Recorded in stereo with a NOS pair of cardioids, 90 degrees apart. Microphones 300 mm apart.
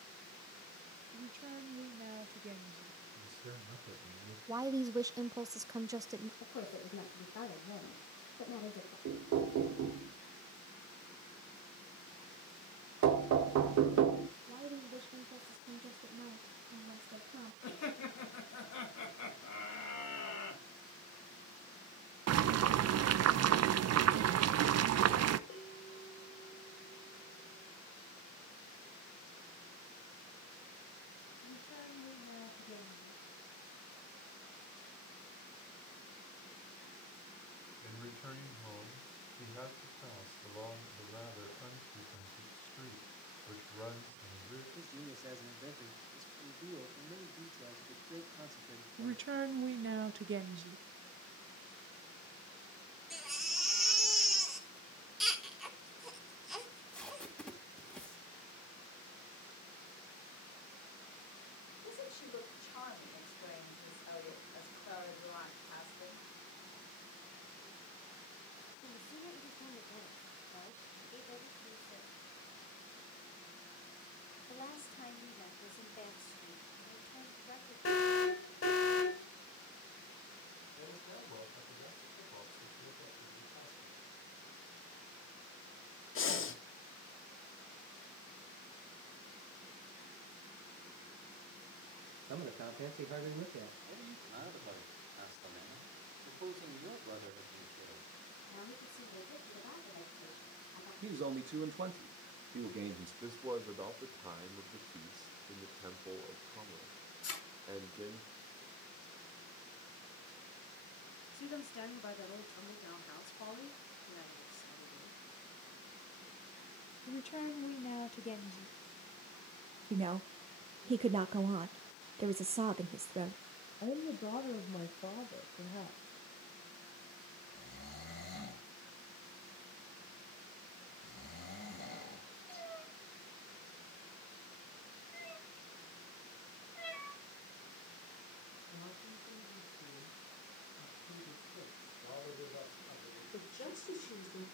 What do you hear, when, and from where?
1.1 s a woman speaking: 30° right, 1.8 m
3.1 s a man speaking: 55° right, 3.5 m
4.5 s a woman speaking: 10° right, 0.8 m
6.4 s a woman speaking: 60° left, 2.5 m
9.1 s knocking: 65° right, 1.5 m
14.5 s a woman speaking: 40° right, 2 m
17.6 s laughter: 65° left, 7.5 m
22.3 s boiling: 55° right, 0.9 m
25.5 s a bell: 45° left, 5.5 m
31.4 s a woman speaking: 65° left, 7 m
37.8 s a man speaking: 5° left, 4 m
44.8 s a man speaking: 10° right, 2.5 m
49.0 s a woman speaking: 40° right, 1.1 m
53.1 s a baby crying: straight ahead, 3 m
56.7 s tape being pulled: 5° left, 3.5 m
61.8 s a woman speaking: 70° left, 5 m
68.8 s a woman speaking: 25° left, 4 m
74.5 s a woman speaking: 25° left, 4 m
77.8 s an alarm: 50° left, 6.5 m
80.8 s a man speaking: 60° left, 8 m
86.2 s breathing: 45° left, 1.9 m
92.3 s a man speaking: 70° right, 1.4 m
93.9 s a man speaking: 35° right, 4 m
98.5 s a woman speaking: 70° left, 9 m
101.0 s a man speaking: 40° right, 1.7 m
103.2 s a man speaking: 15° right, 2.5 m
107.2 s a thud: 55° left, 6.5 m
111.3 s a woman speaking: 55° left, 2.5 m
117.1 s a woman speaking: 20° left, 1.5 m
119.9 s a woman speaking: 20° right, 0.5 m
123.8 s a woman speaking: 30° left, 1.4 m
127.5 s snoring: 35° left, 5 m
132.5 s a cat meowing: 5° left, 3 m
138.7 s a woman speaking: 65° left, 6 m
142.0 s a man speaking: 55° left, 5.5 m
143.3 s a woman speaking: 40° left, 4.5 m